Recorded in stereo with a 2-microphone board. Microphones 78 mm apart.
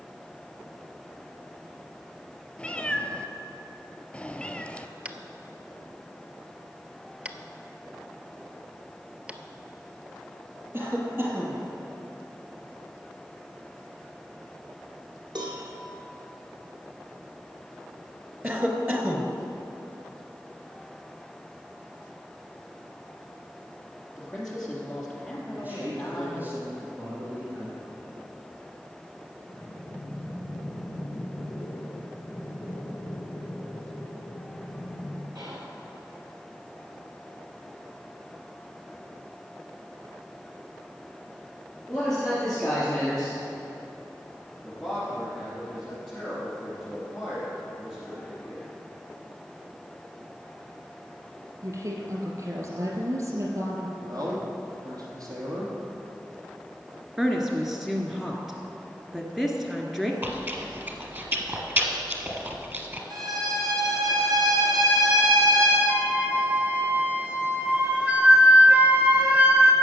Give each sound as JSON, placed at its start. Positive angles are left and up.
{"t": 2.6, "sound": "a cat meowing", "side_deg": 15, "distance_m": 0.5}
{"t": 5.0, "sound": "tapping", "side_deg": -15, "distance_m": 0.5}
{"t": 10.7, "sound": "a cough", "side_deg": -30, "distance_m": 2.5}
{"t": 15.3, "sound": "a cowbell", "side_deg": -75, "distance_m": 2.0}
{"t": 18.4, "sound": "a cough", "side_deg": -25, "distance_m": 1.2}
{"t": 24.2, "sound": "a man speaking", "side_deg": 10, "distance_m": 2.5}
{"t": 25.5, "sound": "a man speaking", "side_deg": -25, "distance_m": 3.5}
{"t": 29.5, "sound": "breathing", "side_deg": 45, "distance_m": 1.6}
{"t": 35.4, "sound": "whispering", "side_deg": -55, "distance_m": 2.0}
{"t": 41.9, "sound": "a man speaking", "side_deg": 5, "distance_m": 3.0}
{"t": 44.6, "sound": "a man speaking", "side_deg": 0, "distance_m": 4.0}
{"t": 51.6, "sound": "a woman speaking", "side_deg": -45, "distance_m": 3.0}
{"t": 54.0, "sound": "a man speaking", "side_deg": -50, "distance_m": 3.0}
{"t": 57.2, "sound": "a woman speaking", "side_deg": -5, "distance_m": 1.2}
{"t": 60.2, "sound": "chewing", "side_deg": -30, "distance_m": 1.2}
{"t": 63.1, "sound": "a violin", "side_deg": -60, "distance_m": 3.5}
{"t": 65.9, "sound": "a flute", "side_deg": -15, "distance_m": 1.2}